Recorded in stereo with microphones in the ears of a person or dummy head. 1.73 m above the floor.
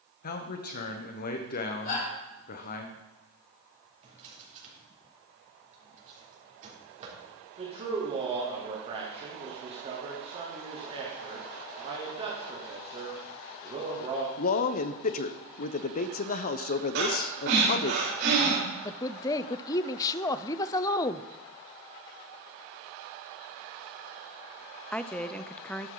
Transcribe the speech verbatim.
Now return and lay down behind. The true law of refraction was discovered some years after by a Dutch professor, Willebrord Long and bitter were the debates in the house over this and other. But good day, good evening, Shroff, leave us alone. I did in concurrence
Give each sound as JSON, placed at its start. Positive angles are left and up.
{"t": 0.2, "sound": "a man speaking", "side_deg": 50, "distance_m": 1.2}
{"t": 1.9, "sound": "a shout", "side_deg": 45, "distance_m": 6.5}
{"t": 4.0, "sound": "a drawer", "side_deg": -35, "distance_m": 3.0}
{"t": 7.6, "sound": "a man speaking", "side_deg": -30, "distance_m": 2.5}
{"t": 14.4, "sound": "a man speaking", "side_deg": 45, "distance_m": 0.8}
{"t": 16.9, "sound": "breathing", "side_deg": -60, "distance_m": 5.5}
{"t": 18.9, "sound": "a woman speaking", "side_deg": 20, "distance_m": 0.6}
{"t": 24.9, "sound": "a woman speaking", "side_deg": 10, "distance_m": 0.6}